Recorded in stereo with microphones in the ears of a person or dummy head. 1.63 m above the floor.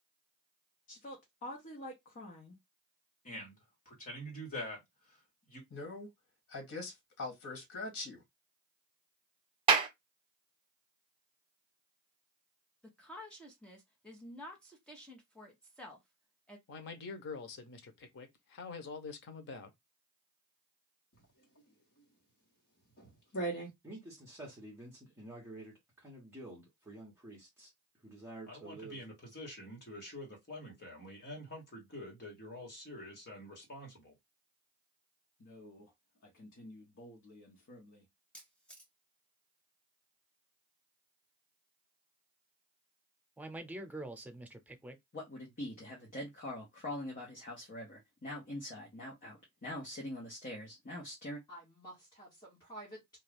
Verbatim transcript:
She felt oddly like crying. And, pretending to do that, you... No, I guess I'll first scratch you. The consciousness is not sufficient for itself. At Why, my dear girl, said Mister Pickwick, how has all this come about? Writing. To meet this necessity, Vincent inaugurated a kind of guild for young priests who desired to I want live. to be in a position to assure the Fleming family and Humphrey Good that you're all serious and responsible. No, I continued boldly and firmly. Why, my dear girl, said Mister Pickwick. What would it be to have the dead Carl crawling about his house forever, now inside, now out, now sitting on the stairs, now staring... I must have some private...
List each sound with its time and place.
0.9 s a woman speaking: 45° left (ahead or behind), 0.7 m
3.2 s a man speaking: 45° left (ahead or behind), 1.3 m
5.7 s a man speaking: 70° left (ahead or behind), 1.5 m
9.7 s a clap: 25° right (ahead or behind), 0.7 m
12.8 s a woman speaking: 10° left (ahead or behind), 0.8 m
16.7 s a man speaking: 60° left (ahead or behind), 0.7 m
21.1 s writing: 55° left (ahead or behind), 1.1 m
23.8 s a man speaking: 10° right (ahead or behind), 1.0 m
28.5 s a man speaking: 55° left (ahead or behind), 1.3 m
35.4 s a man speaking: 65° left (ahead or behind), 0.8 m
38.3 s a camera shutter: 10° left (ahead or behind), 0.7 m
43.4 s a man speaking: 5° right (ahead or behind), 0.5 m
45.1 s a man speaking: 40° left (ahead or behind), 0.8 m
51.5 s a woman speaking: 20° left (ahead or behind), 1.4 m